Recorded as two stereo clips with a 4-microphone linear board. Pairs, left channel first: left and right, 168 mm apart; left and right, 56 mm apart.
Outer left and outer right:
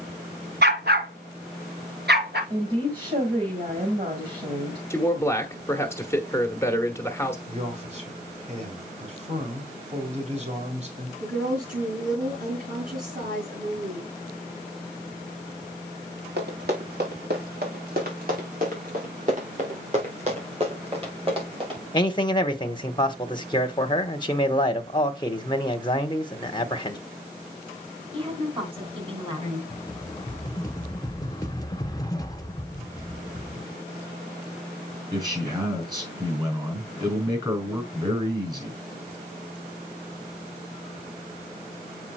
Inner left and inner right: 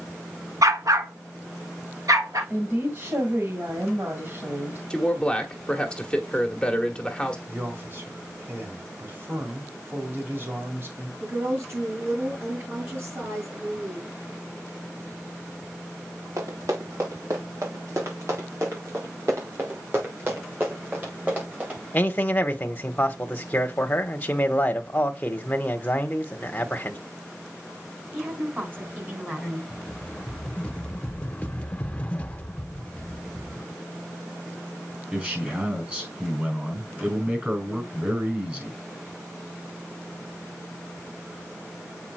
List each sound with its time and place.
0.6 s a dog barking: 75° right (ahead or behind), 0.9 m; by 2.4 s 80° right, 1.9 m
2.5 s a woman speaking: 50° right (ahead or behind), 2.5 m
4.9 s a man speaking: 15° left (ahead or behind), 1.2 m
7.5 s a man speaking: 40° right (ahead or behind), 2 m
11.2 s a woman speaking: 55° right (ahead or behind), 6.5 m
16.4 s running footsteps: 75° right (ahead or behind), 4.5 m; by 21.8 s 30° right (ahead or behind), 5.5 m
21.9 s a man speaking: 25° left (ahead or behind), 0.9 m
28.1 s a woman speaking: 30° right (ahead or behind), 4 m
29.7 s a rattle: 20° left (ahead or behind), 0.8 m
35.1 s a man speaking: 25° right (ahead or behind), 5 m